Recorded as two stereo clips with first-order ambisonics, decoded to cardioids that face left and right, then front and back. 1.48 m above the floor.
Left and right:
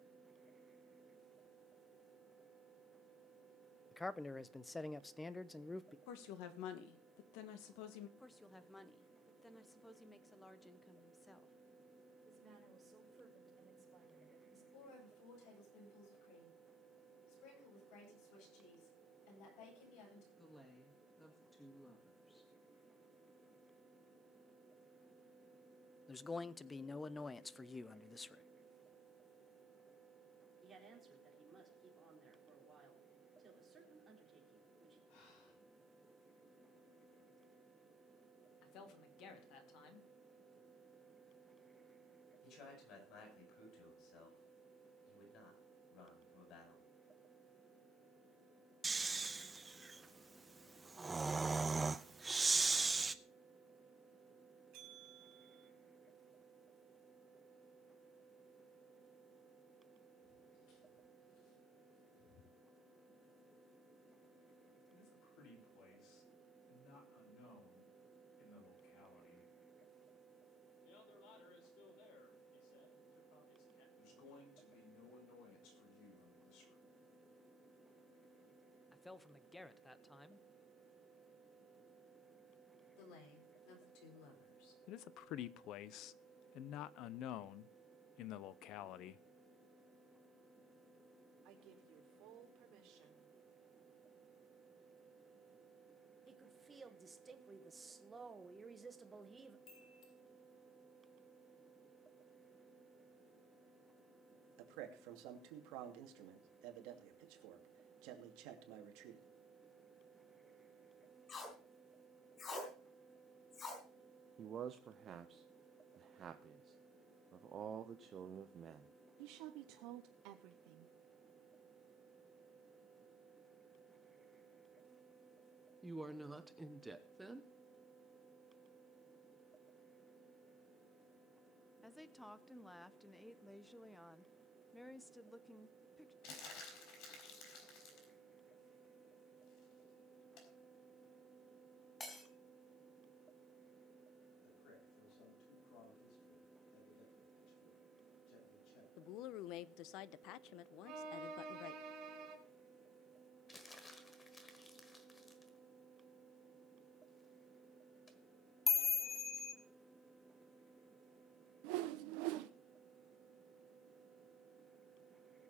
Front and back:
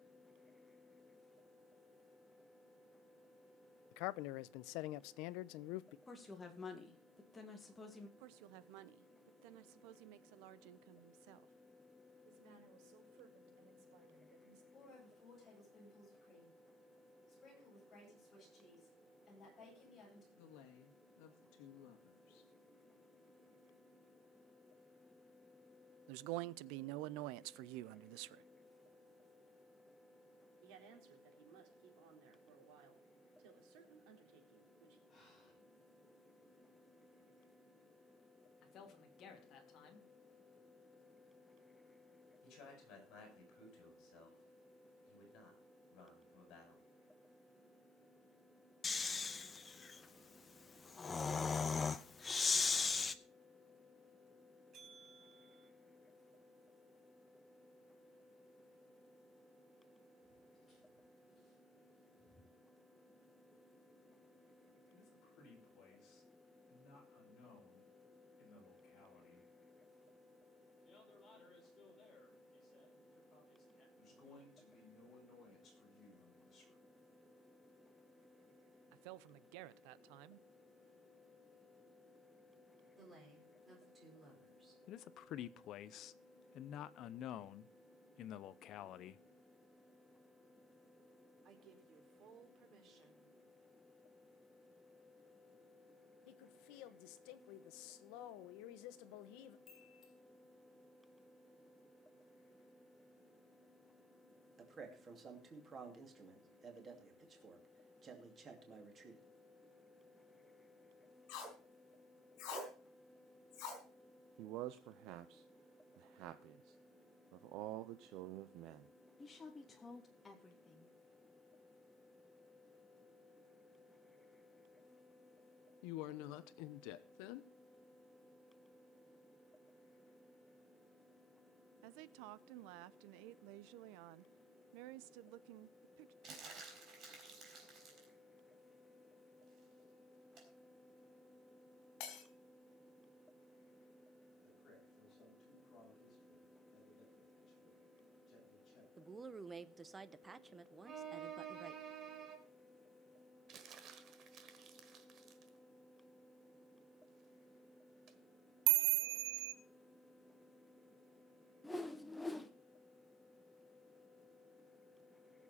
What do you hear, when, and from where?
3.9 s a man speaking: 10° left, 0.6 m
6.1 s a woman speaking: 80° left, 2 m
8.2 s a woman speaking: 175° left, 1.0 m
12.2 s a woman speaking: 170° right, 5 m
14.7 s a woman speaking: 70° left, 10 m
20.4 s a woman speaking: 5° left, 2.0 m
26.1 s a man speaking: 170° left, 0.5 m
30.6 s a woman speaking: 165° right, 4 m
35.1 s breathing: 80° left, 7.5 m
38.6 s a man speaking: 50° left, 2.5 m
42.4 s a man speaking: 45° left, 7.5 m
48.8 s snoring: 35° right, 0.6 m
54.7 s a bell: 130° right, 3.5 m
60.2 s footsteps: 90° left, 7.5 m; by 62.6 s 95° left, 4 m
64.9 s a man speaking: 50° left, 6.5 m
70.8 s a man speaking: 75° left, 6 m
74.0 s a man speaking: 65° left, 7 m
78.9 s a man speaking: 175° left, 0.7 m
82.9 s a woman speaking: 100° left, 4.5 m
84.9 s a man speaking: 50° left, 0.6 m
91.5 s a woman speaking: 130° right, 4 m
96.3 s a woman speaking: 15° right, 1.3 m
99.7 s a chime: 60° left, 3 m
104.6 s a man speaking: 115° right, 2.5 m
111.3 s tape being pulled: 25° left, 4.5 m
114.4 s a man speaking: 150° right, 0.7 m
119.2 s a woman speaking: 75° right, 0.8 m
125.8 s a woman speaking: 5° right, 0.9 m
131.8 s a woman speaking: 175° left, 0.7 m
136.2 s crumpling: 125° left, 5 m
142.0 s breaking glass: 15° left, 3.5 m
144.4 s a man speaking: 65° left, 10 m
149.0 s a woman speaking: 105° left, 0.6 m
150.8 s a violin: 125° right, 2.5 m
153.5 s crumpling: 160° left, 1.5 m
158.7 s a chime: 165° left, 0.8 m
161.6 s a whoosh: 85° right, 0.8 m